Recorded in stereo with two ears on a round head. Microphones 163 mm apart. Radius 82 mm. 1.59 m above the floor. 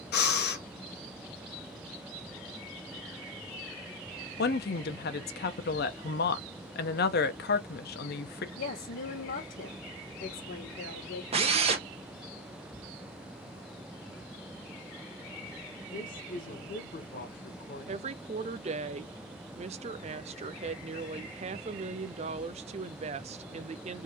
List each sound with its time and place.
0.1 s breathing: 60° left (ahead or behind), 1.2 m
4.4 s a woman speaking: 55° left (ahead or behind), 0.7 m
8.6 s a woman speaking: 55° left (ahead or behind), 1.6 m
11.3 s a drill: 35° right (ahead or behind), 1.2 m
15.9 s a man speaking: 45° left (ahead or behind), 0.9 m
17.9 s a woman speaking: 35° right (ahead or behind), 0.5 m